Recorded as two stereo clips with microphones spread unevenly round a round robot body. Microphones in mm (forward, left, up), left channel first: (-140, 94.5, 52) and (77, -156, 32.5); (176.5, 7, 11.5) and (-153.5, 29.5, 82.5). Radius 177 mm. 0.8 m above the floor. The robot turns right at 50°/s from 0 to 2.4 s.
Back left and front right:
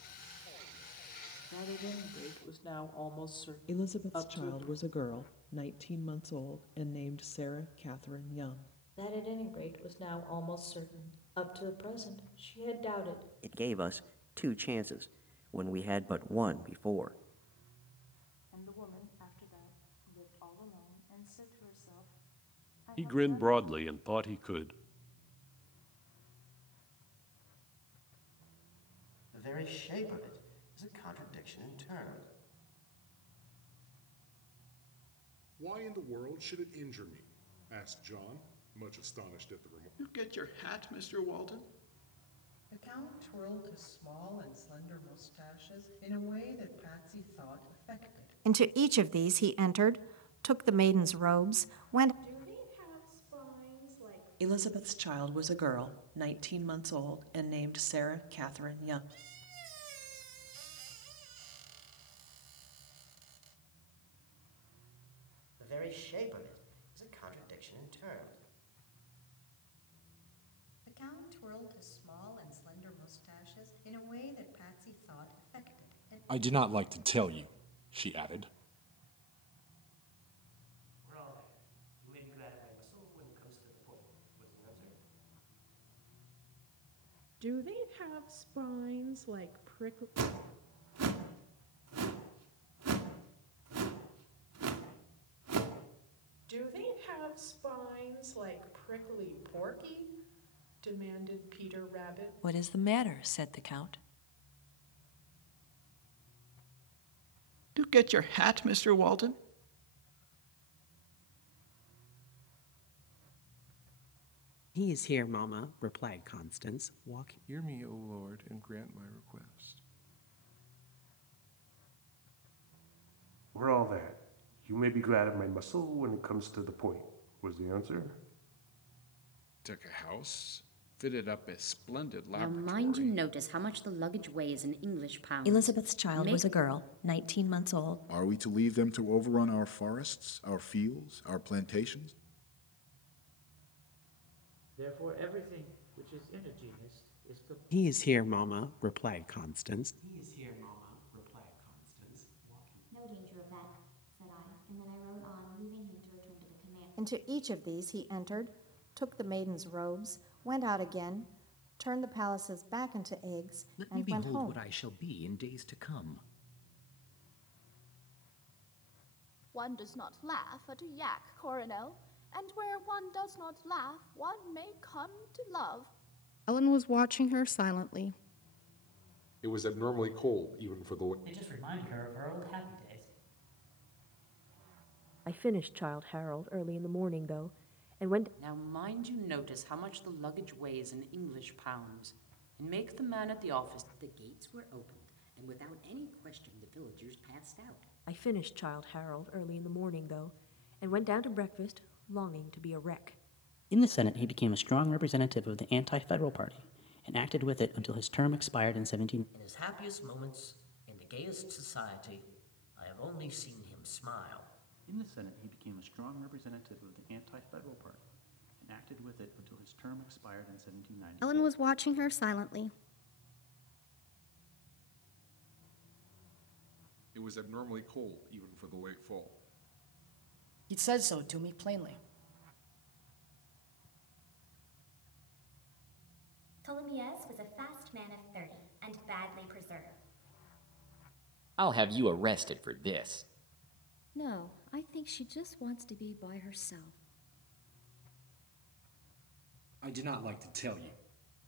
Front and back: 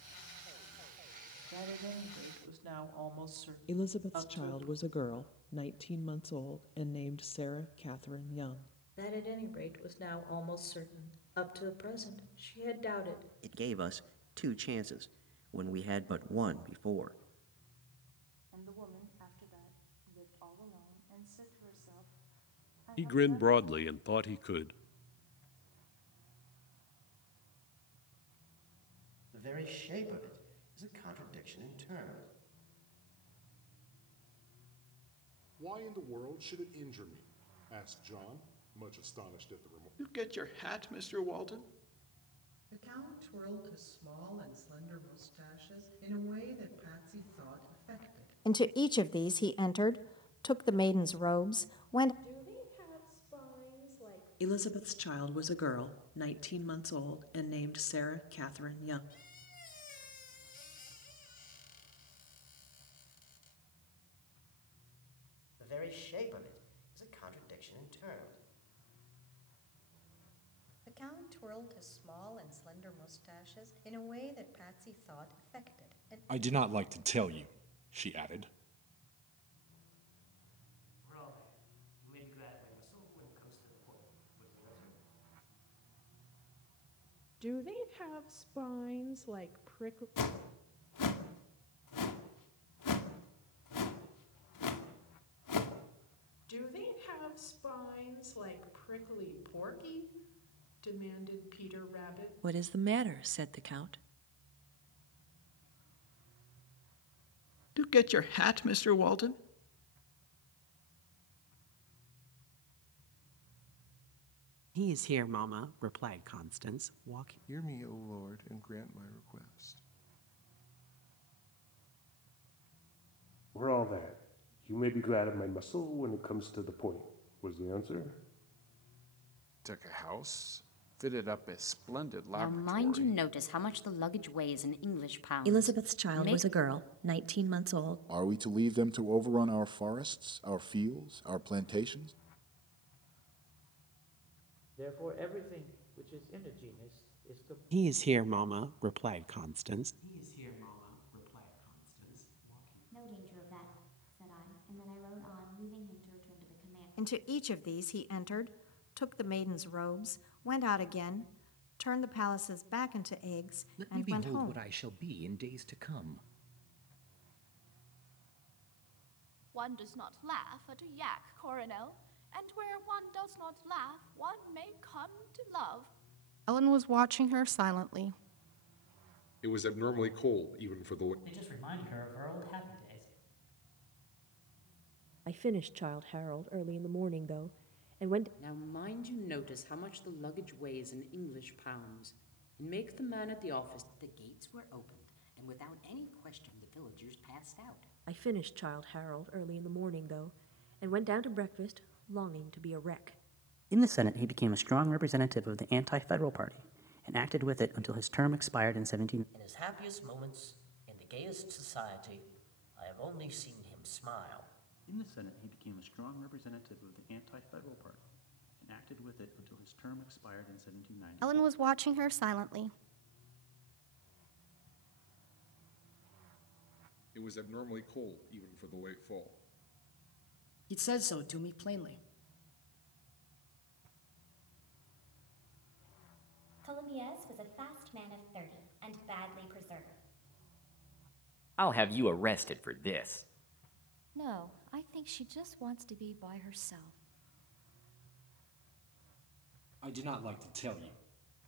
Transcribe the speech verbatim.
That at was now almost certain. Elizabeth's child was a girl, nineteen months old, and named Sarah Catherine Young. That at any rate was now almost certain. Up to the present, she had doubted. It gave us two chances, when we had but one before. And the woman, after that, lived all alone and said to herself, He grinned broadly and thought he could. The very shape of it is a contradiction in terms. Why in the world should it injure me? Asked John, much astonished at the remark. You get your hat, Mister Walton? The Count twirled his small and slender mustaches in a way that Patsy thought affected. Into each of these he entered, took the maiden's robes, went... Do they have spines like... Elizabeth's child was a girl, nineteen months old, and named Sarah Catherine Young. The very shape of it is a contradiction in terms. The Count twirled his small and slender mustaches in a way that Patsy thought affected. I did not like to tell you, she added. Well, you may be glad of my whistle when it comes to the point, was the answer. Do they have spines like prickles? Do they have spines like prickly Porky? Demanded Peter Rabbit. What is the matter? Said the Count. Do get your hat, Mister Walton? He is here, Mama, replied Constance, walking. Hear me, O Lord, and grant my request. For all that, you may be glad of my muscle when it comes to the point, was the answer. Took a house, fitted up a splendid laboratory. Now mind you notice how much the luggage weighs in English pounds. Elizabeth's child Make was a girl, nineteen months old. Are we to leave them to overrun our forests, our fields, our plantations? Therefore, everything which is in a genus is complete. He is here, Mama, replied Constance. He is here, Mama, replied Constance, walking. No danger of that, said I, and then I rode on, leaving him to return to the command. Into each of these he entered, took the maiden's robes, went out again, turned the palaces back into eggs, Let and me went behold home. What I shall be in days to come. One does not laugh at a yak, Coronel, and where one does not laugh, one may come to love. Ellen was watching her silently. It was abnormally cold, even for the... It just reminded her of her old happy days. I finished Childe Harold early in the morning, though, and went... Now mind you notice how much the luggage weighs in English pounds, and make the man at the office... The gates were opened, and without any question the villagers passed out. I finished Childe Harold early in the morning, though, and went down to breakfast, longing to be a wreck. In the Senate, he became a strong representative of the anti-federal party, and acted with it until his term expired in seventeen... In his happiest moments, in the gayest society, I have only seen him smile. In the Senate, he became a strong representative of the anti-federal party, and acted with it until his term expired in seventeen ninety. Ellen was watching her silently. It was abnormally cold, even for the late fall. He said so to me plainly. Tholomyès was a fast man of thirty, and badly preserved. I'll have you arrested for this. No, I think she just wants to be by herself. I do not like to tell you,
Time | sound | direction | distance
1.5 | a woman speaking | 165° left | 2.5 m
3.7 | a woman speaking | 60° left | 0.7 m
9.0 | a woman speaking | 55° left | 3 m
13.4 | a man speaking | 130° right | 0.9 m
18.5 | a woman speaking | 155° left | 2.5 m
23.0 | a man speaking | 40° left | 0.6 m
29.3 | a man speaking | 110° left | 7.5 m
35.6 | a man speaking | 105° right | 2.5 m
40.0 | a man speaking | 80° left | 2.5 m
42.7 | a woman speaking | 125° left | 5.5 m
48.5 | a woman speaking | 70° right | 0.9 m
52.2 | a woman speaking | 85° right | 4 m
54.4 | a woman speaking | 45° right | 1.8 m
59.1 | a squeak | 70° right | 3 m
65.6 | a man speaking | 20° right | 4.5 m
70.9 | a woman speaking | 85° left | 4.5 m
76.3 | a man speaking | 110° right | 0.9 m
81.0 | a man speaking | 30° right | 9 m
87.4 | a woman speaking | 85° right | 1.2 m
90.2 | a whoosh | 10° right | 2.5 m
96.5 | a woman speaking | 45° right | 4.5 m
102.4 | a woman speaking | 115° left | 0.8 m
107.8 | a man speaking | 30° right | 0.8 m
114.8 | a woman speaking | 165° left | 0.6 m
117.5 | a man speaking | 15° left | 1.1 m
123.5 | a man speaking | 75° right | 1.5 m
129.7 | a man speaking | 85° left | 1.0 m
132.3 | a woman speaking | 5° left | 1.3 m
135.4 | a woman speaking | 125° left | 1.1 m
138.1 | a man speaking | 90° left | 0.8 m
144.8 | a man speaking | 95° right | 3 m
147.7 | a woman speaking | 100° left | 0.6 m
150.0 | a woman speaking | 25° right | 7.5 m
152.9 | a woman speaking | 95° right | 6.5 m
157.0 | a woman speaking | 30° left | 1.1 m
163.8 | a man speaking | 115° left | 0.8 m
169.5 | a woman speaking | 150° right | 1.2 m
176.5 | a woman speaking | 165° right | 0.5 m
179.4 | a man speaking | 50° left | 1.7 m
181.2 | a man speaking | 25° right | 6.5 m
185.3 | a woman speaking | 115° right | 0.5 m
188.4 | a woman speaking | 65° right | 2.0 m
193.9 | a man speaking | 5° left | 2.5 m
198.1 | a woman speaking | 130° left | 0.8 m
203.7 | a man speaking | 75° left | 0.6 m
209.3 | a man speaking | 175° left | 4.5 m
214.9 | a man speaking | 20° right | 1.7 m
221.2 | a woman speaking | 175° right | 0.6 m
227.2 | a man speaking | 40° right | 1.5 m
230.7 | a man speaking | 45° right | 1.4 m
236.6 | a woman speaking | 110° right | 6 m
241.6 | a man speaking | 20° right | 1.0 m
244.2 | a woman speaking | 170° right | 1.5 m
249.8 | a man speaking | 105° right | 2.5 m